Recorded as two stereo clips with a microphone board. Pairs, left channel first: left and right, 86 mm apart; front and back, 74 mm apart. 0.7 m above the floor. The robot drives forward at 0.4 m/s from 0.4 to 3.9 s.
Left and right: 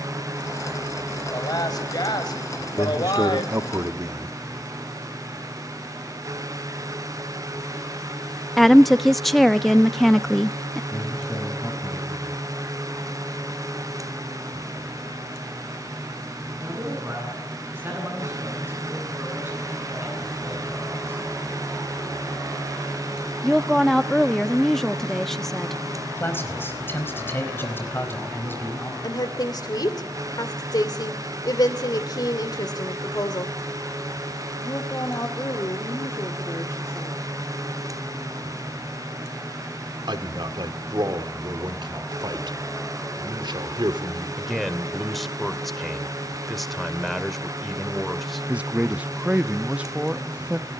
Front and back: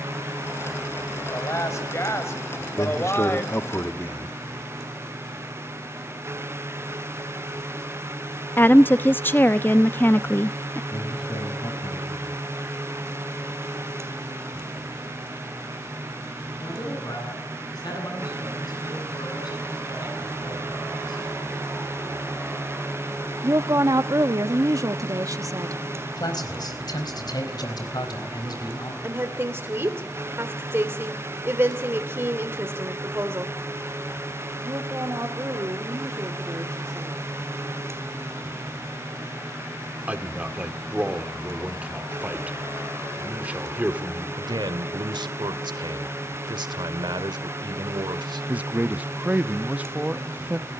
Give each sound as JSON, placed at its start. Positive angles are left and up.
{"t": 1.2, "sound": "a woman speaking", "azimuth_deg": 50, "distance_m": 3.0}
{"t": 2.8, "sound": "a man speaking", "azimuth_deg": -35, "distance_m": 1.5}
{"t": 8.6, "sound": "a woman speaking", "azimuth_deg": 5, "distance_m": 0.5}
{"t": 10.9, "sound": "a man speaking", "azimuth_deg": 20, "distance_m": 3.5}
{"t": 16.6, "sound": "a man speaking", "azimuth_deg": -25, "distance_m": 8.5}
{"t": 23.4, "sound": "a woman speaking", "azimuth_deg": 175, "distance_m": 1.0}
{"t": 26.1, "sound": "a man speaking", "azimuth_deg": 25, "distance_m": 4.0}
{"t": 29.0, "sound": "a woman speaking", "azimuth_deg": 125, "distance_m": 2.5}
{"t": 34.6, "sound": "a woman speaking", "azimuth_deg": 140, "distance_m": 2.5}
{"t": 40.1, "sound": "a man speaking", "azimuth_deg": -110, "distance_m": 2.0}
{"t": 44.4, "sound": "a man speaking", "azimuth_deg": 180, "distance_m": 2.0}
{"t": 48.5, "sound": "a man speaking", "azimuth_deg": -140, "distance_m": 0.5}